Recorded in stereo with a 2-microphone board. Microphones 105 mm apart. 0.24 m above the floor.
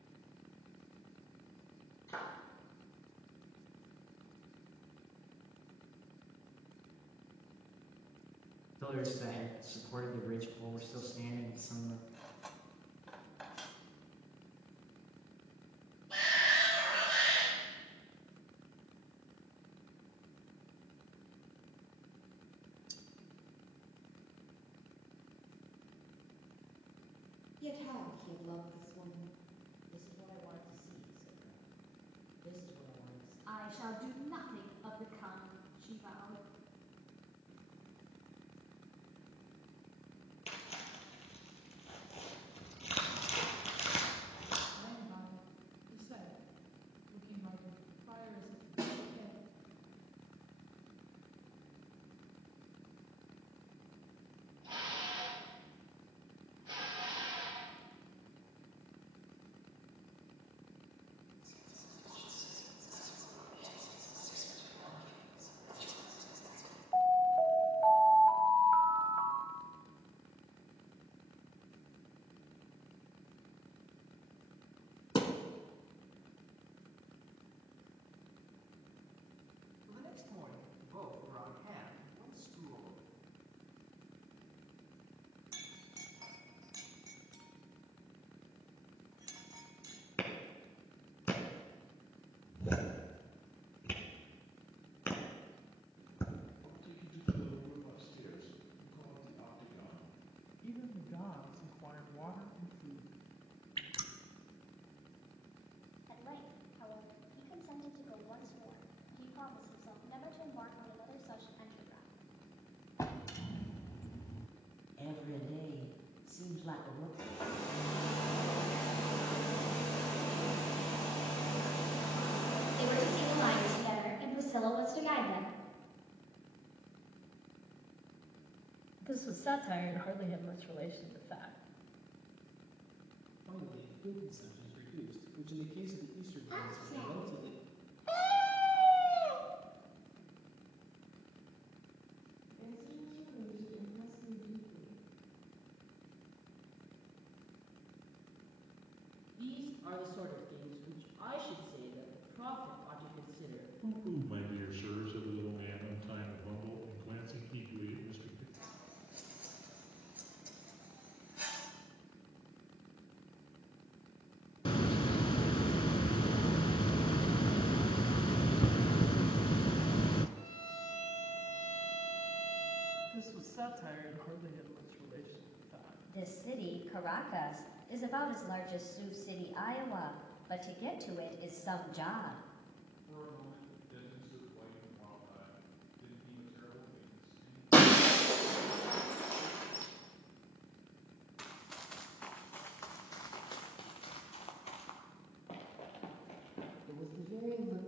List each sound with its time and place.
2.1 s a clap: 30° left (ahead or behind), 4.5 m
8.8 s a man speaking: 15° left (ahead or behind), 3 m
12.1 s cutlery clinking: centre (ahead or behind), 0.9 m
16.1 s a shout: 5° left (ahead or behind), 3.5 m
22.9 s cutlery clinking: 30° right (ahead or behind), 0.7 m
27.6 s a woman speaking: 60° left (ahead or behind), 3 m
29.9 s a man speaking: 50° left (ahead or behind), 6 m
33.5 s a woman speaking: 15° right (ahead or behind), 1.6 m
40.5 s tearing paper: 75° left (ahead or behind), 2 m
44.8 s a woman speaking: 50° right (ahead or behind), 3 m
48.8 s a snare drum: 30° right (ahead or behind), 3.5 m
54.6 s dishes clattering: 45° right (ahead or behind), 3 m
61.4 s whispering: 60° right (ahead or behind), 3.5 m
66.9 s an alarm: 20° left (ahead or behind), 1.5 m
75.2 s a thud: 50° left (ahead or behind), 1.2 m
79.9 s a man speaking: 50° right (ahead or behind), 2.5 m
85.5 s a clink: 35° right (ahead or behind), 1.4 m
90.2 s a clap: 20° left (ahead or behind), 1.7 m
96.6 s a man speaking: 50° left (ahead or behind), 4 m
100.6 s a woman speaking: 25° left (ahead or behind), 1.0 m
103.8 s dripping: 55° right (ahead or behind), 0.7 m
106.1 s a woman speaking: 35° left (ahead or behind), 1.8 m
113.0 s a drawer: 30° left (ahead or behind), 0.9 m
115.0 s a woman speaking: 25° left (ahead or behind), 1.7 m
117.2 s a hair dryer: 40° left (ahead or behind), 3.5 m
122.8 s a woman speaking: 65° left (ahead or behind), 3.5 m
129.0 s a woman speaking: 20° left (ahead or behind), 0.9 m
133.5 s a man speaking: 50° right (ahead or behind), 3 m
136.5 s a child speaking: 50° left (ahead or behind), 2.5 m
138.1 s a scream: 15° left (ahead or behind), 1.3 m
142.5 s a woman speaking: 60° left (ahead or behind), 7.5 m
149.4 s a man speaking: 40° right (ahead or behind), 3 m
153.8 s a man speaking: 60° right (ahead or behind), 3 m
158.5 s scissors: 15° right (ahead or behind), 1.9 m
164.7 s a hiss: 55° left (ahead or behind), 0.5 m
170.4 s a violin: 75° left (ahead or behind), 4 m
173.1 s a woman speaking: 25° right (ahead or behind), 1.3 m
176.1 s a woman speaking: 35° left (ahead or behind), 1.3 m
183.1 s a man speaking: 45° left (ahead or behind), 3.5 m
187.7 s breaking glass: 15° left (ahead or behind), 2.5 m
191.4 s running footsteps: centre (ahead or behind), 2.5 m; by 196.8 s 80° left, 3 m
196.9 s a woman speaking: 60° right (ahead or behind), 2.5 m